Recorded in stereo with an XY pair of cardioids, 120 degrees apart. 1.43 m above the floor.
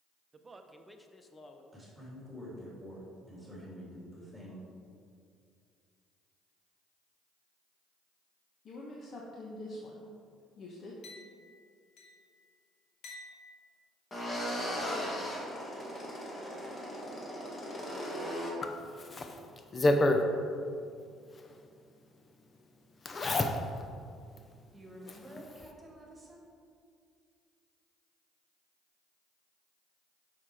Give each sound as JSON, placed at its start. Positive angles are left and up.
{"t": 0.3, "sound": "a man speaking", "azimuth_deg": -30, "distance_m": 0.9}
{"t": 1.7, "sound": "a man speaking", "azimuth_deg": 5, "distance_m": 3.0}
{"t": 8.7, "sound": "a woman speaking", "azimuth_deg": 45, "distance_m": 1.2}
{"t": 11.0, "sound": "a clink", "azimuth_deg": 65, "distance_m": 1.8}
{"t": 14.1, "sound": "a drill", "azimuth_deg": 20, "distance_m": 1.7}
{"t": 18.6, "sound": "a zipper", "azimuth_deg": 30, "distance_m": 0.7}
{"t": 24.7, "sound": "a woman speaking", "azimuth_deg": -15, "distance_m": 2.0}